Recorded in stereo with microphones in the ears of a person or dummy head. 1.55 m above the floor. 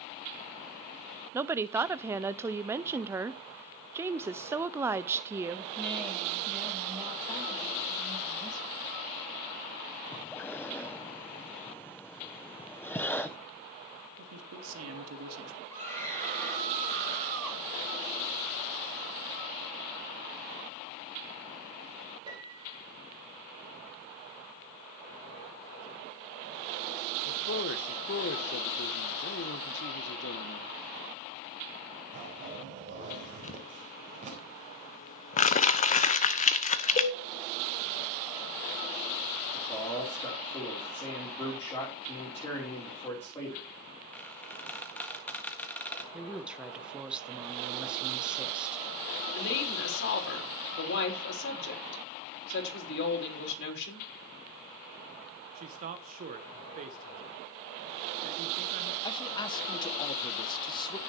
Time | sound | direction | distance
1.3 | a woman speaking | 15° right (ahead or behind) | 0.6 m
5.8 | a woman speaking | 5° left (ahead or behind) | 8 m
10.1 | breathing | 10° left (ahead or behind) | 0.6 m
14.2 | a man speaking | 85° right | 3 m
15.7 | a scream | 15° left (ahead or behind) | 8 m
22.3 | a piano | 25° right (ahead or behind) | 5.5 m
27.2 | a man speaking | 65° left (ahead or behind) | 1.3 m
32.1 | a zipper | 40° right (ahead or behind) | 4 m
33.4 | crumpling | 35° left (ahead or behind) | 0.8 m
37.0 | a cowbell | 30° left (ahead or behind) | 1.9 m
39.5 | a man speaking | 5° left (ahead or behind) | 5 m
44.1 | a squeak | 5° left (ahead or behind) | 1.4 m
46.1 | a woman speaking | 5° right (ahead or behind) | 1.2 m
49.4 | a woman speaking | 65° left (ahead or behind) | 3.5 m
55.5 | a man speaking | 45° right (ahead or behind) | 1.1 m
59.0 | a man speaking | 30° left (ahead or behind) | 1.1 m